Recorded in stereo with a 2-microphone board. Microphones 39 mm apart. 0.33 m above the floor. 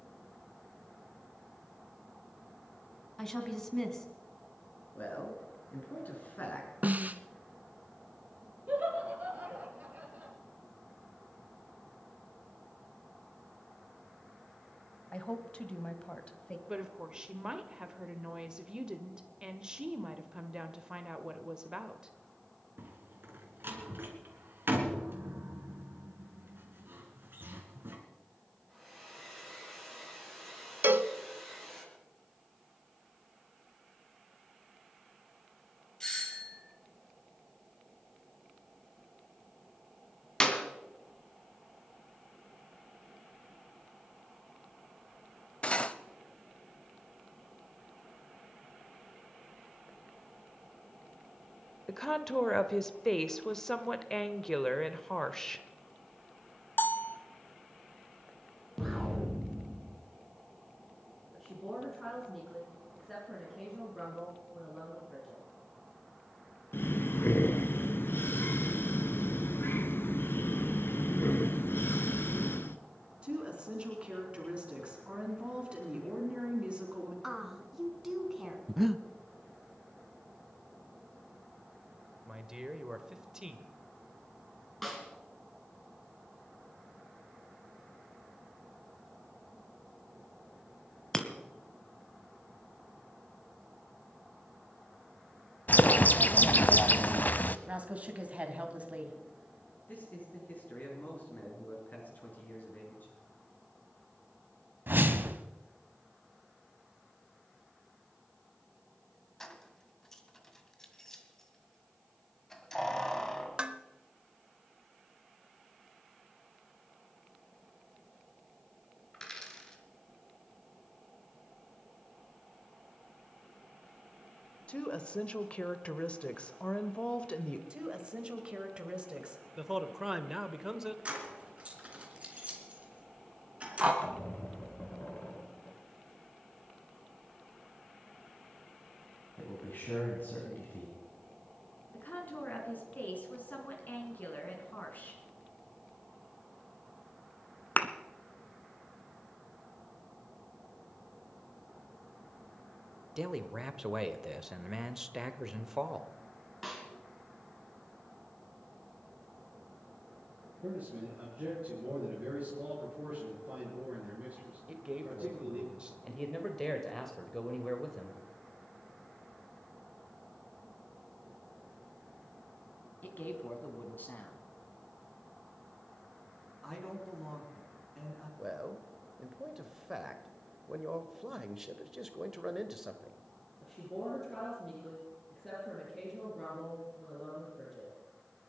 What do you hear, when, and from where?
3.2 s a woman speaking: 15° left (ahead or behind), 2.5 m
5.0 s a man speaking: 50° left (ahead or behind), 4.5 m
6.8 s a snare drum: 45° right (ahead or behind), 0.7 m
8.7 s laughter: 45° right (ahead or behind), 5.5 m
15.1 s a woman speaking: 30° left (ahead or behind), 1.7 m
16.7 s a woman speaking: 20° right (ahead or behind), 1.2 m
22.8 s a door slam: 75° right (ahead or behind), 3 m
28.7 s a hair dryer: centre (ahead or behind), 8 m
30.8 s a cowbell: 80° right, 0.7 m
36.0 s a doorbell: 20° left (ahead or behind), 3 m
40.4 s a clap: 25° left (ahead or behind), 2 m
45.6 s cutlery clinking: 35° left (ahead or behind), 0.8 m
51.9 s a woman speaking: 15° left (ahead or behind), 0.9 m
56.8 s a bell: 65° left (ahead or behind), 0.8 m
58.8 s an explosion: 5° left (ahead or behind), 3.5 m
61.3 s a woman speaking: centre (ahead or behind), 3.5 m
66.7 s breathing: 80° left, 0.8 m
73.2 s a woman speaking: 30° right (ahead or behind), 4 m
77.2 s a woman speaking: 5° right (ahead or behind), 2.5 m
78.7 s breathing: 5° right (ahead or behind), 0.7 m
82.2 s a man speaking: 15° right (ahead or behind), 1.2 m
84.8 s a snare drum: 5° left (ahead or behind), 4 m
91.1 s breaking glass: 20° left (ahead or behind), 1.4 m
95.7 s a bird: 55° left (ahead or behind), 0.7 m
97.7 s a woman speaking: 40° right (ahead or behind), 2.5 m
99.9 s a man speaking: 50° left (ahead or behind), 5 m
104.9 s a whoosh: 65° right (ahead or behind), 1.0 m
109.4 s keys jangling: 15° left (ahead or behind), 1.7 m
113.6 s dishes clattering: 25° right (ahead or behind), 0.9 m
119.1 s a dropped coin: 20° left (ahead or behind), 2.5 m
124.7 s a woman speaking: 35° left (ahead or behind), 0.9 m
127.7 s a woman speaking: 25° right (ahead or behind), 1.8 m
129.6 s a man speaking: 10° right (ahead or behind), 1.0 m
131.1 s keys jangling: 35° right (ahead or behind), 3 m
134.0 s a squeak: 60° left (ahead or behind), 3 m
139.4 s a man speaking: 60° left (ahead or behind), 3 m
141.9 s a woman speaking: 55° left (ahead or behind), 4 m
147.8 s a thud: 50° left (ahead or behind), 1.0 m
153.2 s a man speaking: 10° right (ahead or behind), 0.9 m
156.6 s a snare drum: centre (ahead or behind), 3.5 m
160.6 s a man speaking: 45° right (ahead or behind), 6.5 m
164.7 s a man speaking: 25° right (ahead or behind), 1.2 m
166.0 s a man speaking: 10° left (ahead or behind), 1.6 m
173.0 s a man speaking: 55° left (ahead or behind), 2.5 m
176.6 s a man speaking: 5° left (ahead or behind), 5 m
178.4 s a man speaking: 10° right (ahead or behind), 1.0 m
183.6 s a woman speaking: 5° left (ahead or behind), 9 m